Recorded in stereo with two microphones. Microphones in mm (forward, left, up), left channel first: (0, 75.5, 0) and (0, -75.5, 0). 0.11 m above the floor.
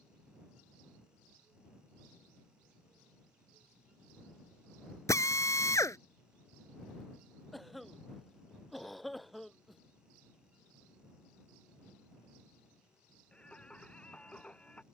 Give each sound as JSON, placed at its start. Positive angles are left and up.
{"t": 5.1, "sound": "a drill", "side_deg": 20}
{"t": 7.5, "sound": "a cough", "side_deg": 0}
{"t": 13.3, "sound": "singing", "side_deg": 5}